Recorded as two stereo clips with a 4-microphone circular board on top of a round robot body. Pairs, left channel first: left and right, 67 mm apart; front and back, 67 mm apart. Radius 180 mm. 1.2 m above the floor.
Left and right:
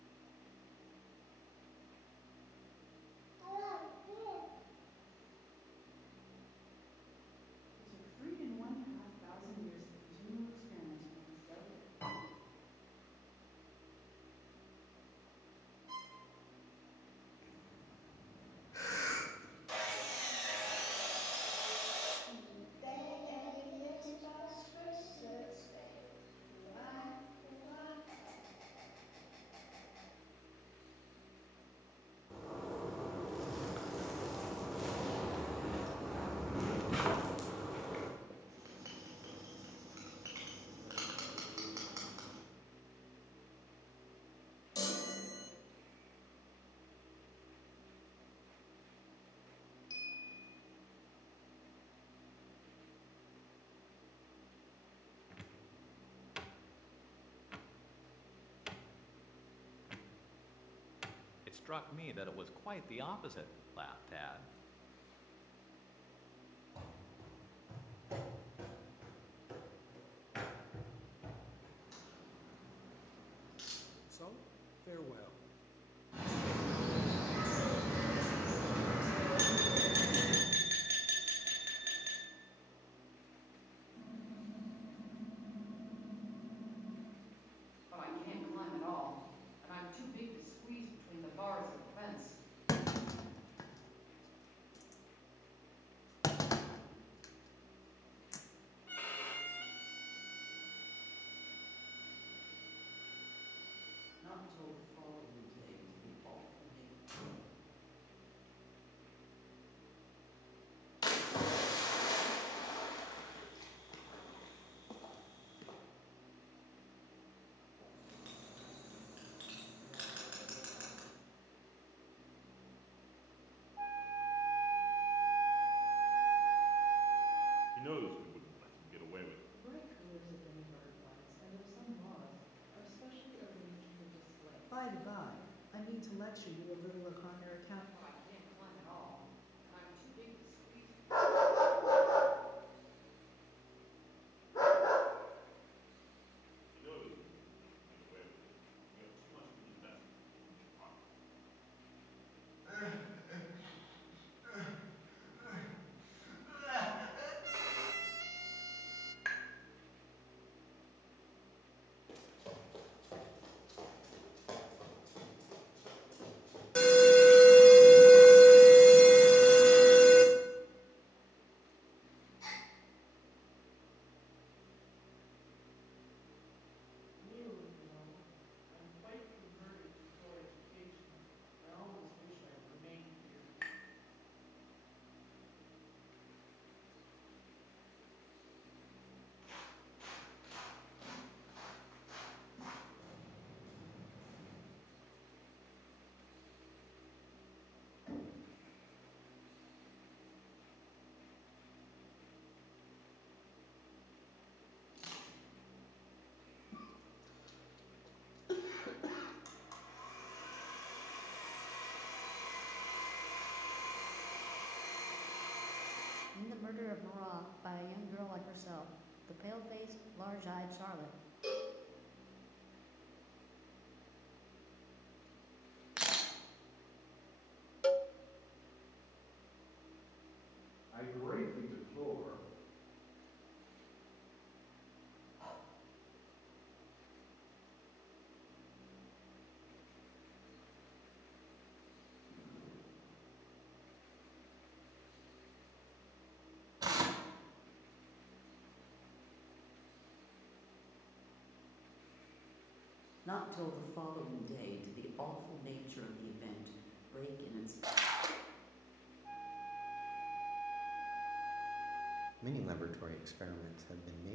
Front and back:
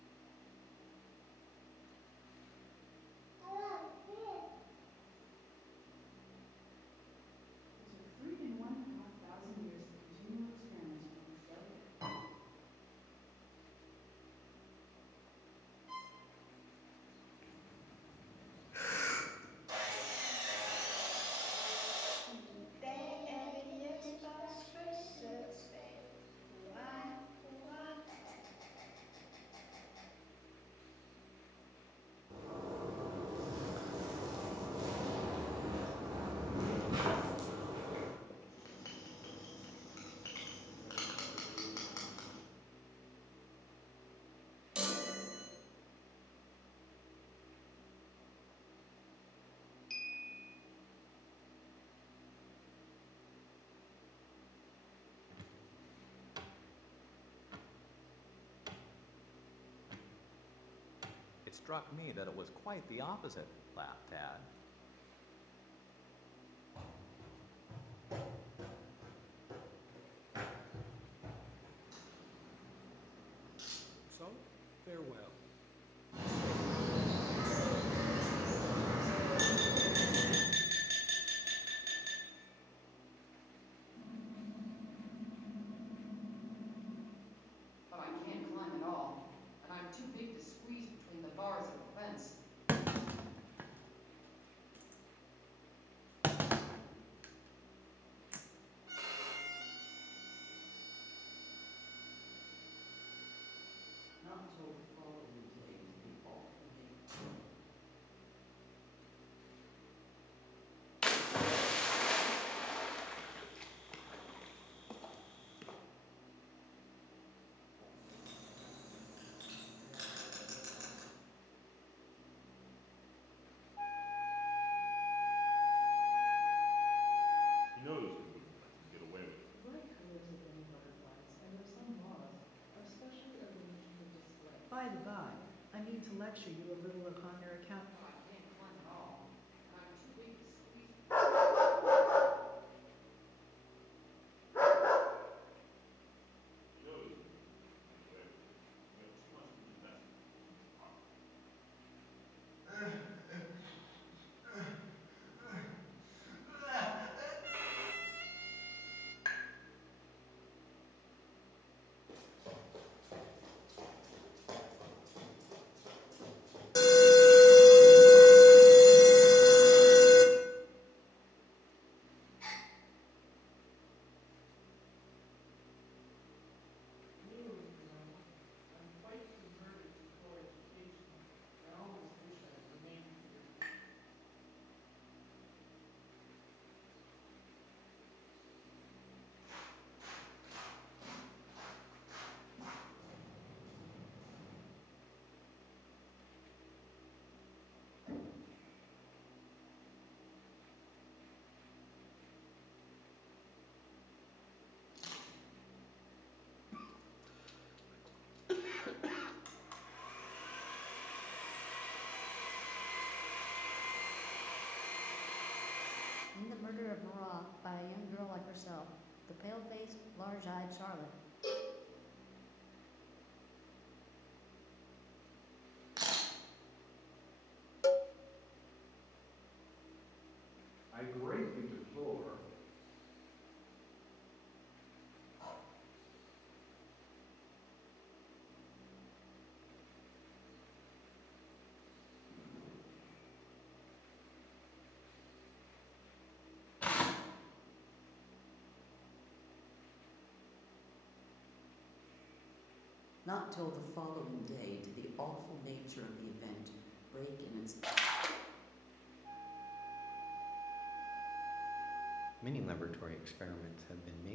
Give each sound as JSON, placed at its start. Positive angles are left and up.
{"t": 3.4, "sound": "a child speaking", "azimuth_deg": -130, "distance_m": 2.5}
{"t": 7.8, "sound": "a woman speaking", "azimuth_deg": 180, "distance_m": 3.0}
{"t": 12.0, "sound": "a piano", "azimuth_deg": 145, "distance_m": 4.5}
{"t": 15.9, "sound": "a violin", "azimuth_deg": -105, "distance_m": 0.7}
{"t": 17.4, "sound": "breathing", "azimuth_deg": 55, "distance_m": 1.6}
{"t": 19.7, "sound": "sawing", "azimuth_deg": 175, "distance_m": 6.0}
{"t": 22.3, "sound": "singing", "azimuth_deg": 80, "distance_m": 1.5}
{"t": 28.1, "sound": "a squeak", "azimuth_deg": 5, "distance_m": 3.5}
{"t": 32.3, "sound": "a zipper", "azimuth_deg": 180, "distance_m": 1.3}
{"t": 38.3, "sound": "writing", "azimuth_deg": -45, "distance_m": 0.8}
{"t": 44.8, "sound": "a chime", "azimuth_deg": 105, "distance_m": 0.9}
{"t": 49.9, "sound": "a clink", "azimuth_deg": 80, "distance_m": 0.9}
{"t": 55.3, "sound": "a cupboard door", "azimuth_deg": -170, "distance_m": 0.6}
{"t": 61.5, "sound": "a man speaking", "azimuth_deg": 15, "distance_m": 0.7}
{"t": 66.8, "sound": "running footsteps", "azimuth_deg": -115, "distance_m": 3.0}
{"t": 71.8, "sound": "a crack", "azimuth_deg": 175, "distance_m": 5.0}
{"t": 74.1, "sound": "a man speaking", "azimuth_deg": 125, "distance_m": 1.0}
{"t": 76.1, "sound": "a bird", "azimuth_deg": -160, "distance_m": 4.5}
{"t": 79.4, "sound": "tapping", "azimuth_deg": -140, "distance_m": 3.0}
{"t": 84.0, "sound": "typing on a keyboard", "azimuth_deg": 20, "distance_m": 2.0}
{"t": 87.9, "sound": "a woman speaking", "azimuth_deg": 30, "distance_m": 3.5}
{"t": 92.7, "sound": "a clunk", "azimuth_deg": 120, "distance_m": 0.6}
{"t": 98.9, "sound": "a violin", "azimuth_deg": 150, "distance_m": 1.1}
{"t": 104.2, "sound": "a woman speaking", "azimuth_deg": 175, "distance_m": 4.5}
{"t": 107.1, "sound": "a gunshot", "azimuth_deg": -175, "distance_m": 5.0}
{"t": 111.0, "sound": "a splash", "azimuth_deg": 75, "distance_m": 0.9}
{"t": 117.8, "sound": "writing", "azimuth_deg": -155, "distance_m": 4.0}
{"t": 123.8, "sound": "a flute", "azimuth_deg": -50, "distance_m": 1.3}
{"t": 127.8, "sound": "a man speaking", "azimuth_deg": -145, "distance_m": 0.9}
{"t": 129.5, "sound": "a woman speaking", "azimuth_deg": -15, "distance_m": 3.0}
{"t": 134.7, "sound": "a woman speaking", "azimuth_deg": 115, "distance_m": 1.5}
{"t": 137.9, "sound": "a woman speaking", "azimuth_deg": -165, "distance_m": 5.5}
{"t": 141.1, "sound": "a dog barking", "azimuth_deg": 60, "distance_m": 1.9}
{"t": 146.8, "sound": "a man speaking", "azimuth_deg": 165, "distance_m": 5.0}
{"t": 152.7, "sound": "crying", "azimuth_deg": -160, "distance_m": 5.0}
{"t": 157.4, "sound": "a violin", "azimuth_deg": -125, "distance_m": 0.6}
{"t": 159.2, "sound": "tapping", "azimuth_deg": 5, "distance_m": 0.9}
{"t": 162.1, "sound": "running footsteps", "azimuth_deg": 175, "distance_m": 2.0}
{"t": 166.8, "sound": "an alarm", "azimuth_deg": 15, "distance_m": 1.1}
{"t": 172.4, "sound": "a gasp", "azimuth_deg": 70, "distance_m": 4.0}
{"t": 177.2, "sound": "a woman speaking", "azimuth_deg": 160, "distance_m": 5.5}
{"t": 183.6, "sound": "tapping", "azimuth_deg": 160, "distance_m": 0.6}
{"t": 189.4, "sound": "footsteps", "azimuth_deg": 165, "distance_m": 1.8}
{"t": 193.0, "sound": "an explosion", "azimuth_deg": -160, "distance_m": 6.0}
{"t": 198.1, "sound": "knocking", "azimuth_deg": 165, "distance_m": 6.0}
{"t": 204.9, "sound": "crushing", "azimuth_deg": 15, "distance_m": 3.5}
{"t": 206.7, "sound": "a cough", "azimuth_deg": 80, "distance_m": 0.8}
{"t": 209.4, "sound": "a blender", "azimuth_deg": 70, "distance_m": 2.0}
{"t": 216.3, "sound": "a woman speaking", "azimuth_deg": -45, "distance_m": 1.2}
{"t": 221.4, "sound": "a cowbell", "azimuth_deg": -10, "distance_m": 3.0}
{"t": 226.0, "sound": "a camera shutter", "azimuth_deg": -165, "distance_m": 1.1}
{"t": 227.8, "sound": "a cowbell", "azimuth_deg": 20, "distance_m": 0.6}
{"t": 230.9, "sound": "a man speaking", "azimuth_deg": 95, "distance_m": 3.0}
{"t": 235.4, "sound": "breathing", "azimuth_deg": 10, "distance_m": 1.2}
{"t": 242.3, "sound": "a drawer", "azimuth_deg": 40, "distance_m": 3.0}
{"t": 246.8, "sound": "tearing paper", "azimuth_deg": -70, "distance_m": 0.7}
{"t": 253.2, "sound": "a woman speaking", "azimuth_deg": 35, "distance_m": 1.9}
{"t": 257.8, "sound": "a splash", "azimuth_deg": -95, "distance_m": 1.3}
{"t": 259.2, "sound": "a flute", "azimuth_deg": -165, "distance_m": 0.8}
{"t": 262.4, "sound": "a man speaking", "azimuth_deg": -70, "distance_m": 0.8}